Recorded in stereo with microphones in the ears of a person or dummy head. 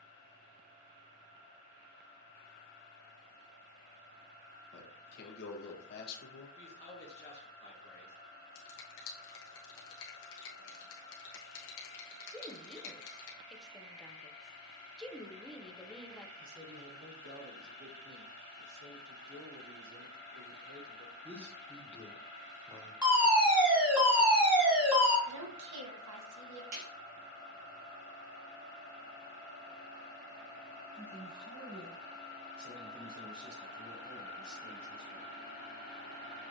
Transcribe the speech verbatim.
But can we go a little faster here? Oh, it's justified, right? Two years, exclaimed Danvers. Do you really believe that? He said he had no doubt it was a good thing. He said to go where he was in, it was making, but at least he did. Um, I don't care if I see it. Then hurry. So that things that was just a real hole in the stage this way.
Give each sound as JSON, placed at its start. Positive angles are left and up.
{"t": 4.7, "sound": "a man speaking", "side_deg": 60, "distance_m": 1.1}
{"t": 6.6, "sound": "a woman speaking", "side_deg": 35, "distance_m": 0.9}
{"t": 8.6, "sound": "a finger snap", "side_deg": 75, "distance_m": 1.0}
{"t": 12.3, "sound": "a woman speaking", "side_deg": 5, "distance_m": 0.6}
{"t": 16.4, "sound": "a man speaking", "side_deg": -75, "distance_m": 1.4}
{"t": 21.2, "sound": "a man speaking", "side_deg": 5, "distance_m": 0.9}
{"t": 23.0, "sound": "a fire alarm", "side_deg": -10, "distance_m": 1.2}
{"t": 25.3, "sound": "a woman speaking", "side_deg": -80, "distance_m": 0.9}
{"t": 26.7, "sound": "a snare drum", "side_deg": -60, "distance_m": 2.5}
{"t": 30.9, "sound": "a man speaking", "side_deg": -85, "distance_m": 2.5}